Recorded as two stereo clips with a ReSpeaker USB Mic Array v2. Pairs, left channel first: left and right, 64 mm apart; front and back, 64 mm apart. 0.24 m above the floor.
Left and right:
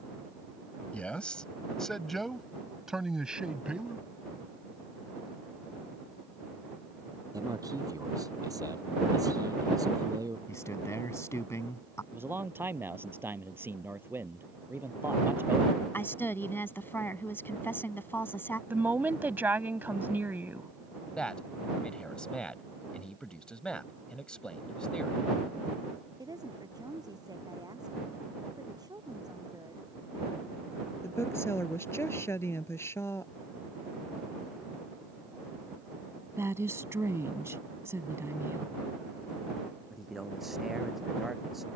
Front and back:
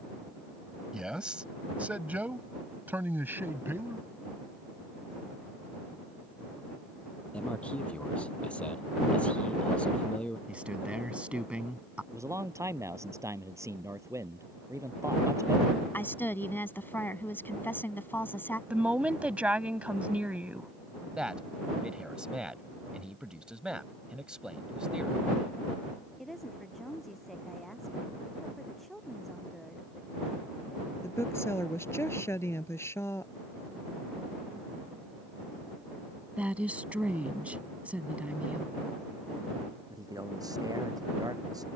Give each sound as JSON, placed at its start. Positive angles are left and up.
{"t": 0.9, "sound": "a man speaking", "azimuth_deg": 115}
{"t": 7.3, "sound": "a man speaking", "azimuth_deg": -70}
{"t": 10.5, "sound": "a man speaking", "azimuth_deg": 115}
{"t": 12.1, "sound": "a man speaking", "azimuth_deg": -145}
{"t": 15.9, "sound": "a woman speaking", "azimuth_deg": 45}
{"t": 18.7, "sound": "a woman speaking", "azimuth_deg": -125}
{"t": 21.2, "sound": "a man speaking", "azimuth_deg": 135}
{"t": 26.2, "sound": "a woman speaking", "azimuth_deg": -90}
{"t": 31.0, "sound": "a woman speaking", "azimuth_deg": 45}
{"t": 36.4, "sound": "a woman speaking", "azimuth_deg": -120}
{"t": 39.9, "sound": "a man speaking", "azimuth_deg": -175}